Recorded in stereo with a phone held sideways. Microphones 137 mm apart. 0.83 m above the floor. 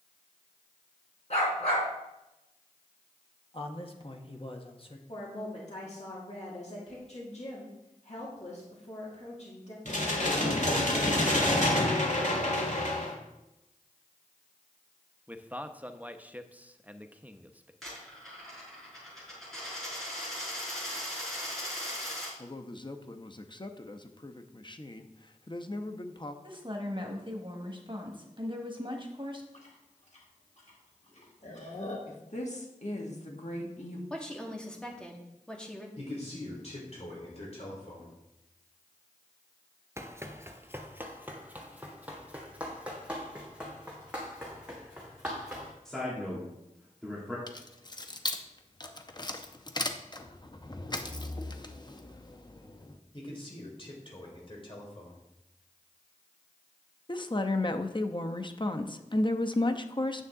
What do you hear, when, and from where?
1.3 s a dog barking: 50° left (ahead or behind), 3.5 m
3.5 s a man speaking: 40° left (ahead or behind), 1.2 m
5.1 s a woman speaking: 50° left (ahead or behind), 1.9 m
9.8 s dishes clattering: 60° left (ahead or behind), 1.8 m
15.3 s a man speaking: 10° right (ahead or behind), 0.6 m
17.8 s a dropped coin: centre (ahead or behind), 5 m
22.4 s a man speaking: 35° left (ahead or behind), 0.7 m
26.4 s a woman speaking: 35° right (ahead or behind), 1.3 m
29.5 s chewing: 55° left (ahead or behind), 1.9 m
32.1 s a woman speaking: 55° left (ahead or behind), 1.6 m
34.1 s a woman speaking: 5° left (ahead or behind), 1.6 m
36.0 s a man speaking: 50° left (ahead or behind), 2.5 m
40.0 s running footsteps: 20° right (ahead or behind), 0.8 m; by 45.7 s 5° right (ahead or behind), 4.5 m
45.9 s a man speaking: 5° left (ahead or behind), 2.5 m
47.5 s keys jangling: 30° left (ahead or behind), 0.7 m
53.1 s a man speaking: 40° left (ahead or behind), 2.5 m
57.1 s a woman speaking: 35° left (ahead or behind), 0.7 m